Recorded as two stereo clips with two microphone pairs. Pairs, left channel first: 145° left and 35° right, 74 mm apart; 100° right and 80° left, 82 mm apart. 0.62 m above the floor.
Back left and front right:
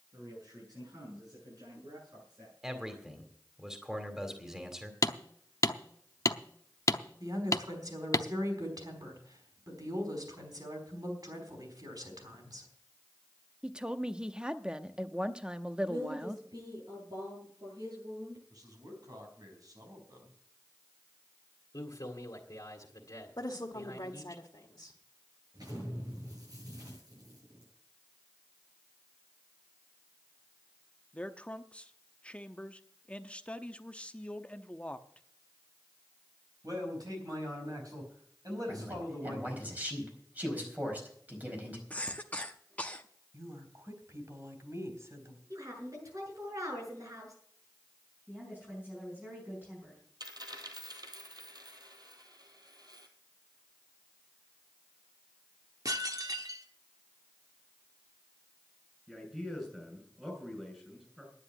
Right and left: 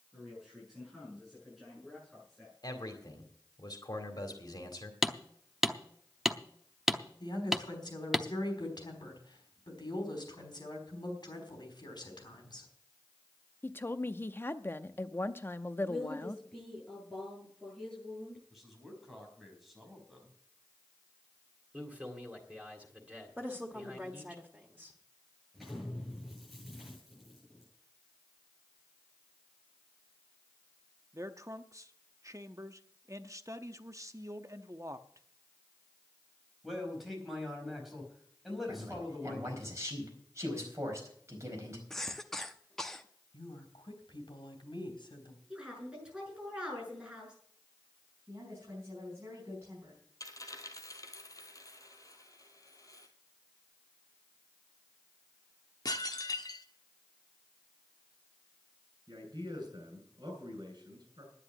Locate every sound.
0.1 s a man speaking: 5° right, 6.5 m; by 2.5 s 10° right, 8 m
2.6 s a man speaking: 120° right, 2 m
5.0 s hammering: 170° left, 0.7 m
7.2 s a woman speaking: 65° right, 4.5 m
13.6 s a woman speaking: 105° right, 0.6 m
15.9 s a woman speaking: 15° right, 9 m
18.5 s a man speaking: 5° right, 4.5 m
21.7 s a man speaking: 155° left, 2 m
23.4 s a woman speaking: 160° left, 1.7 m
25.5 s an explosion: 5° right, 8.5 m
31.1 s a man speaking: 80° left, 0.8 m
36.6 s a man speaking: 5° right, 4.5 m
38.7 s a man speaking: 30° left, 4.5 m
41.9 s a cough: 175° right, 0.6 m
43.3 s a woman speaking: 85° right, 3 m
45.5 s a woman speaking: 5° left, 6.5 m
48.3 s a woman speaking: 25° left, 5 m
50.2 s a dropped coin: 55° right, 1.6 m
55.9 s dishes clattering: 65° right, 1.0 m
59.1 s a man speaking: 45° left, 7 m